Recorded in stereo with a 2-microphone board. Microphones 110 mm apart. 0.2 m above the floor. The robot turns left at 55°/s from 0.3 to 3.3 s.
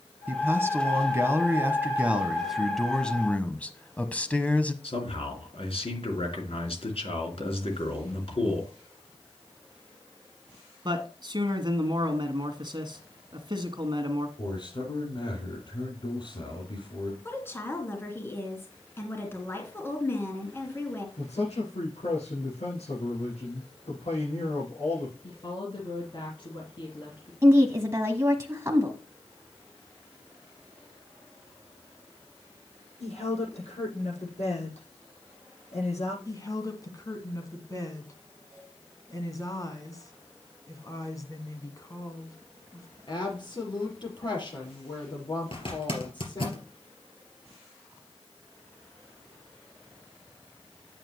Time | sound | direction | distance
0.3 | a man speaking | 20° right (ahead or behind) | 1.0 m
4.8 | a man speaking | 60° left (ahead or behind) | 3 m
10.8 | a man speaking | 45° right (ahead or behind) | 1.7 m
14.4 | a man speaking | 45° left (ahead or behind) | 7 m
17.2 | a woman speaking | 20° left (ahead or behind) | 2.5 m
21.2 | a man speaking | 75° left (ahead or behind) | 7 m
25.2 | a woman speaking | 50° left (ahead or behind) | 3 m
27.4 | a woman speaking | 25° right (ahead or behind) | 1.2 m
33.0 | a woman speaking | 80° left | 7 m
36.2 | a woman speaking | 35° left (ahead or behind) | 2 m
43.1 | a woman speaking | 45° left (ahead or behind) | 5 m
45.5 | a zipper | 55° left (ahead or behind) | 3 m